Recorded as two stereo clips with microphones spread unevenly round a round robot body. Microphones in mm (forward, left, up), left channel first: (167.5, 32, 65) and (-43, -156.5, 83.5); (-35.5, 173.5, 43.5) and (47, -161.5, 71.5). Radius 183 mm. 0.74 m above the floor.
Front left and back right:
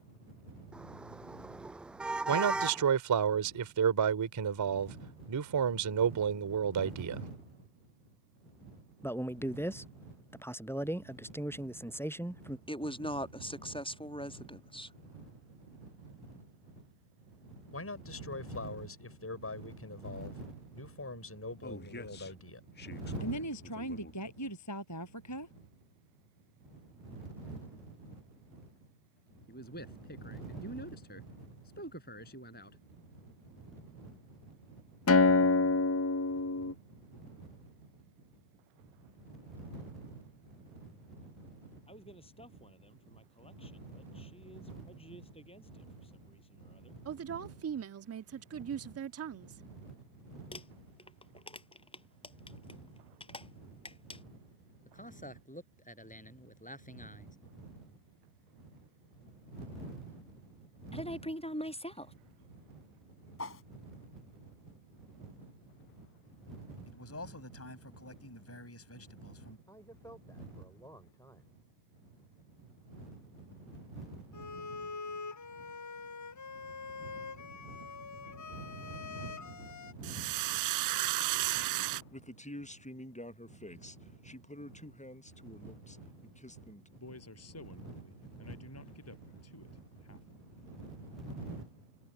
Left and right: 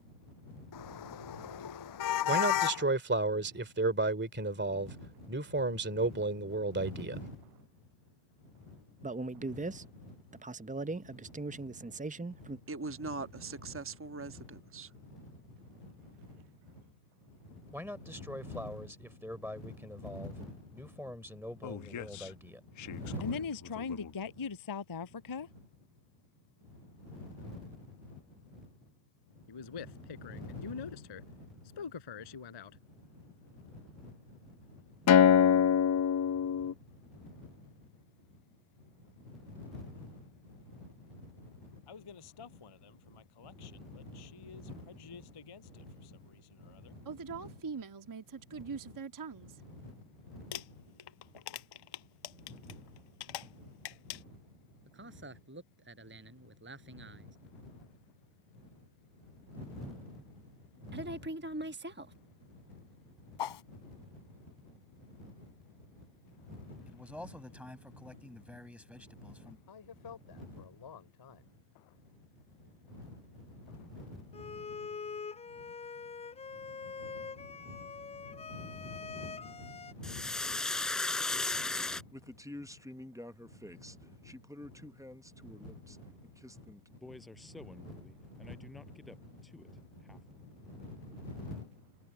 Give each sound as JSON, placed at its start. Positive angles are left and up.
{"t": 0.7, "sound": "a car horn", "azimuth_deg": 135}
{"t": 2.3, "sound": "a man speaking", "azimuth_deg": -135}
{"t": 9.0, "sound": "a man speaking", "azimuth_deg": -25}
{"t": 12.7, "sound": "a woman speaking", "azimuth_deg": -25}
{"t": 17.7, "sound": "a man speaking", "azimuth_deg": 10}
{"t": 21.6, "sound": "a man speaking", "azimuth_deg": 85}
{"t": 23.2, "sound": "a woman speaking", "azimuth_deg": 75}
{"t": 29.5, "sound": "a man speaking", "azimuth_deg": 105}
{"t": 35.1, "sound": "a guitar", "azimuth_deg": 70}
{"t": 41.9, "sound": "a man speaking", "azimuth_deg": 115}
{"t": 47.0, "sound": "a woman speaking", "azimuth_deg": -105}
{"t": 50.5, "sound": "crumpling", "azimuth_deg": 115}
{"t": 54.9, "sound": "a man speaking", "azimuth_deg": -20}
{"t": 60.9, "sound": "a woman speaking", "azimuth_deg": -20}
{"t": 63.4, "sound": "a whoosh", "azimuth_deg": 95}
{"t": 66.9, "sound": "a man speaking", "azimuth_deg": 10}
{"t": 69.7, "sound": "a man speaking", "azimuth_deg": 120}
{"t": 74.3, "sound": "a violin", "azimuth_deg": 30}
{"t": 80.0, "sound": "frying", "azimuth_deg": -165}
{"t": 82.1, "sound": "a man speaking", "azimuth_deg": 5}
{"t": 87.0, "sound": "a man speaking", "azimuth_deg": 15}